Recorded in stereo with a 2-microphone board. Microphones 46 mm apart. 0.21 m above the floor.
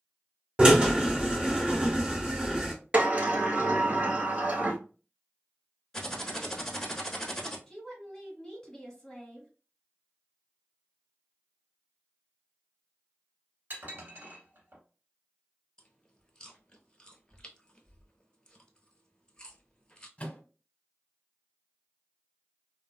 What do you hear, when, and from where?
0.6 s a drill: 25° right (ahead or behind), 1.5 m
2.9 s a sliding door: 35° right (ahead or behind), 0.8 m
5.9 s typing on a keyboard: 10° left (ahead or behind), 0.8 m
7.7 s a woman speaking: 10° left (ahead or behind), 1.7 m
13.7 s dishes clattering: 50° right (ahead or behind), 1.4 m
15.8 s chewing: 20° left (ahead or behind), 0.6 m
20.2 s a microwave: 25° left (ahead or behind), 1.0 m